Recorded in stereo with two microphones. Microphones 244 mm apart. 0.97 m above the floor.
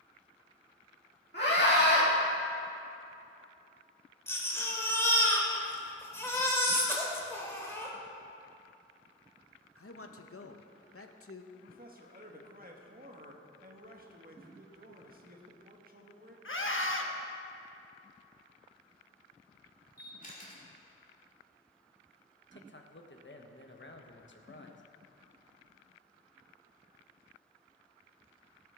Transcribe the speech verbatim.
I want to go back to... The professor uttered a cry of horror and rushed away through the door to see if the poor children were... Tick-Tock looked at them and then around him in surprise.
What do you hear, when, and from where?
1.3 s a scream: 45° left (ahead or behind), 1.9 m
4.3 s a baby crying: 10° left (ahead or behind), 1.9 m
9.8 s a man speaking: 65° left (ahead or behind), 0.8 m
11.5 s a man speaking: 40° right (ahead or behind), 1.4 m
16.4 s a scream: 55° left (ahead or behind), 1.2 m
20.0 s a camera shutter: 35° left (ahead or behind), 3 m
22.5 s a man speaking: 50° left (ahead or behind), 1.1 m